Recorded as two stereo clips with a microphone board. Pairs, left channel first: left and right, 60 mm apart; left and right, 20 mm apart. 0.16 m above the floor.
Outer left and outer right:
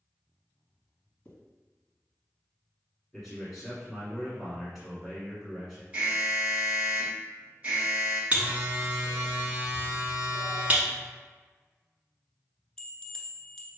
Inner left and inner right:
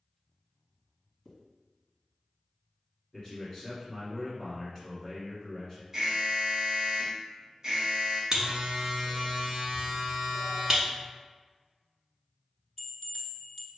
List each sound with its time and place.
1.2 s a zipper: 25° left (ahead or behind), 1.5 m
3.1 s a man speaking: 5° right (ahead or behind), 1.5 m
5.9 s an alarm: 25° right (ahead or behind), 1.3 m
8.3 s a buzzer: 25° right (ahead or behind), 0.9 m
12.8 s a bell: 10° left (ahead or behind), 0.9 m